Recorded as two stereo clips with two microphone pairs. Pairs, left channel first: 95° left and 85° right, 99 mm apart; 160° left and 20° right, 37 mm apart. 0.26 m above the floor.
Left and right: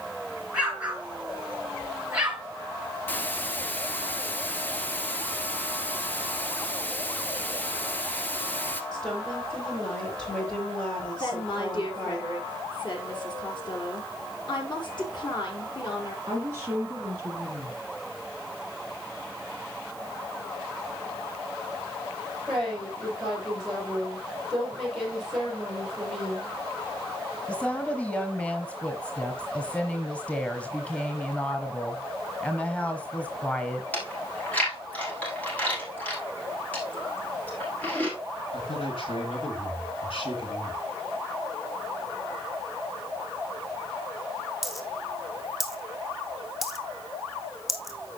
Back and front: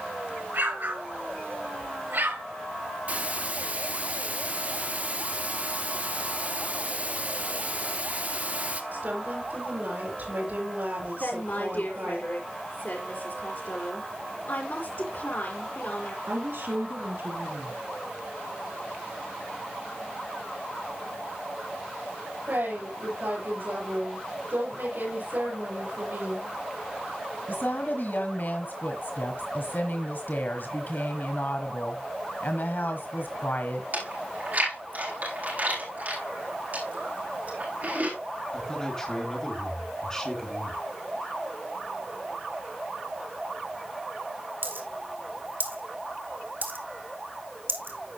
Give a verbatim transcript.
Stumbling through the night to my dim lattice. Then, my dear Frederick, said Missus Costello, I must decline the honor. I will show you the winter. Pray, replied Gonzalo, don't make any ceremony for me. The sound of a young man's footsteps ascending the stairs became inaudible, and the house was quiet. I thought I'd try another room and shake it out.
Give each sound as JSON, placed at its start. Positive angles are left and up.
{"t": 0.5, "sound": "an explosion", "azimuth_deg": -10, "distance_m": 2.5}
{"t": 3.1, "sound": "a hiss", "azimuth_deg": 25, "distance_m": 1.4}
{"t": 8.9, "sound": "a woman speaking", "azimuth_deg": 15, "distance_m": 7.0}
{"t": 11.2, "sound": "a woman speaking", "azimuth_deg": 135, "distance_m": 5.0}
{"t": 16.3, "sound": "a woman speaking", "azimuth_deg": -15, "distance_m": 5.0}
{"t": 22.5, "sound": "a woman speaking", "azimuth_deg": 5, "distance_m": 8.0}
{"t": 27.5, "sound": "a woman speaking", "azimuth_deg": 170, "distance_m": 1.6}
{"t": 33.9, "sound": "chewing", "azimuth_deg": 20, "distance_m": 6.0}
{"t": 38.5, "sound": "a man speaking", "azimuth_deg": 90, "distance_m": 3.0}
{"t": 44.6, "sound": "a dropped coin", "azimuth_deg": 5, "distance_m": 1.4}